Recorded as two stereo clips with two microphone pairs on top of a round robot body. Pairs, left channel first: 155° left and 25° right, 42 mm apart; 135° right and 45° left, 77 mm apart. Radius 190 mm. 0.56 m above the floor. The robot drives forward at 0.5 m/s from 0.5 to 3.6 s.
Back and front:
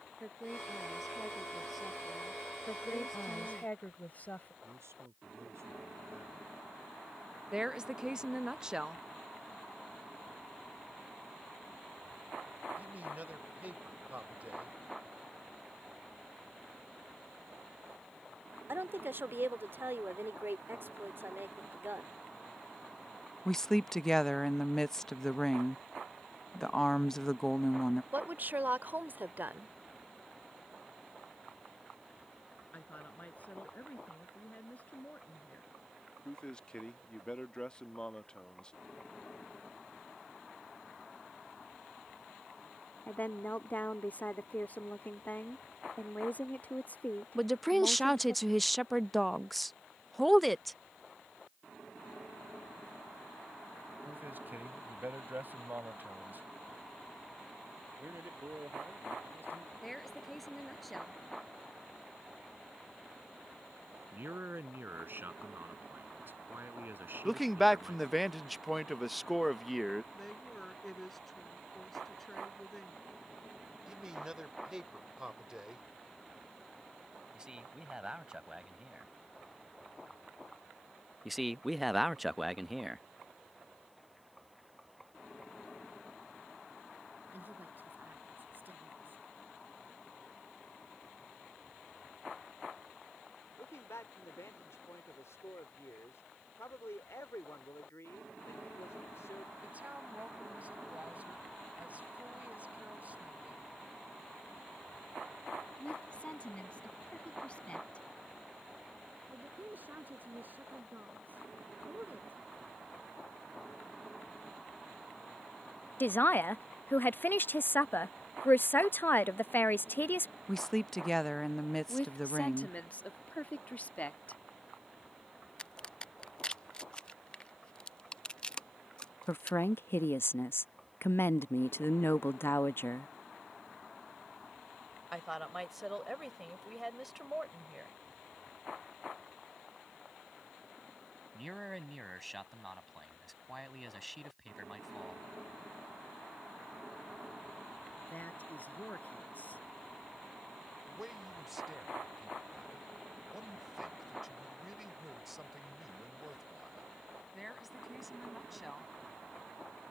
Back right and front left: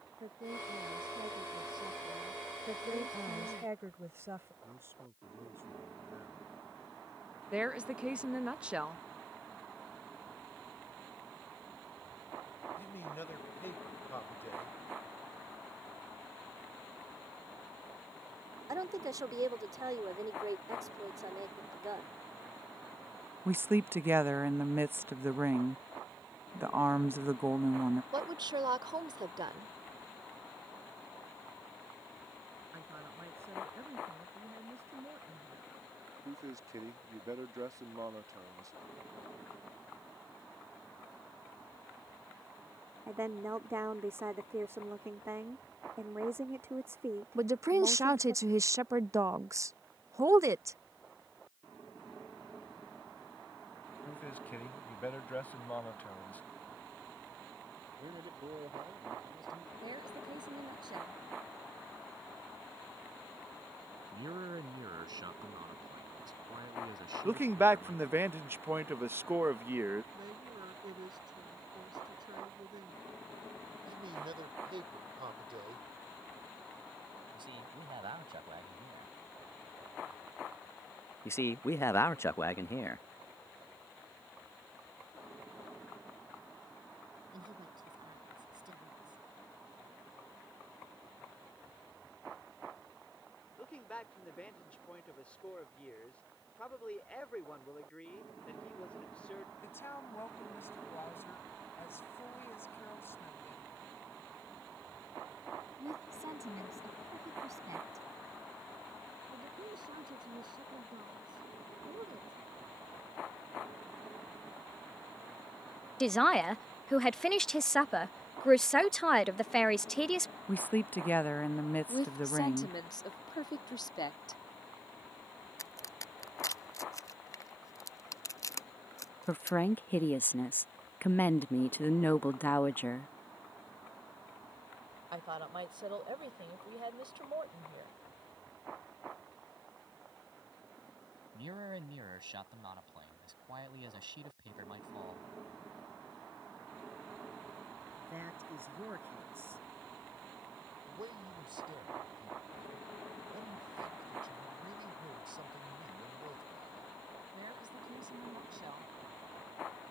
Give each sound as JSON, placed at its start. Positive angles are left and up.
{"t": 0.2, "sound": "a woman speaking", "azimuth_deg": 65}
{"t": 2.7, "sound": "a woman speaking", "azimuth_deg": 100}
{"t": 4.6, "sound": "a man speaking", "azimuth_deg": -15}
{"t": 7.5, "sound": "a woman speaking", "azimuth_deg": -25}
{"t": 12.8, "sound": "a man speaking", "azimuth_deg": -75}
{"t": 18.7, "sound": "a woman speaking", "azimuth_deg": 5}
{"t": 23.4, "sound": "a woman speaking", "azimuth_deg": 75}
{"t": 28.1, "sound": "a woman speaking", "azimuth_deg": 20}
{"t": 32.7, "sound": "a woman speaking", "azimuth_deg": 105}
{"t": 36.2, "sound": "a man speaking", "azimuth_deg": 85}
{"t": 43.1, "sound": "a woman speaking", "azimuth_deg": 105}
{"t": 47.4, "sound": "a woman speaking", "azimuth_deg": 55}
{"t": 54.0, "sound": "a man speaking", "azimuth_deg": -65}
{"t": 57.9, "sound": "a man speaking", "azimuth_deg": 15}
{"t": 59.8, "sound": "a woman speaking", "azimuth_deg": 70}
{"t": 64.1, "sound": "a man speaking", "azimuth_deg": 15}
{"t": 67.2, "sound": "a man speaking", "azimuth_deg": 45}
{"t": 70.1, "sound": "a woman speaking", "azimuth_deg": 75}
{"t": 73.9, "sound": "a man speaking", "azimuth_deg": 50}
{"t": 77.3, "sound": "a man speaking", "azimuth_deg": 50}
{"t": 81.2, "sound": "a man speaking", "azimuth_deg": -100}
{"t": 87.3, "sound": "a woman speaking", "azimuth_deg": 20}
{"t": 93.6, "sound": "a man speaking", "azimuth_deg": 155}
{"t": 99.6, "sound": "a woman speaking", "azimuth_deg": -75}
{"t": 105.8, "sound": "a woman speaking", "azimuth_deg": 95}
{"t": 109.3, "sound": "a woman speaking", "azimuth_deg": 25}
{"t": 116.0, "sound": "a man speaking", "azimuth_deg": 155}
{"t": 120.5, "sound": "a woman speaking", "azimuth_deg": -110}
{"t": 121.9, "sound": "a woman speaking", "azimuth_deg": -145}
{"t": 125.6, "sound": "a crack", "azimuth_deg": -130}
{"t": 129.3, "sound": "a woman speaking", "azimuth_deg": 170}
{"t": 135.1, "sound": "a woman speaking", "azimuth_deg": 60}
{"t": 141.3, "sound": "a man speaking", "azimuth_deg": 70}
{"t": 148.0, "sound": "a man speaking", "azimuth_deg": 110}
{"t": 150.9, "sound": "a man speaking", "azimuth_deg": 60}
{"t": 157.3, "sound": "a woman speaking", "azimuth_deg": 65}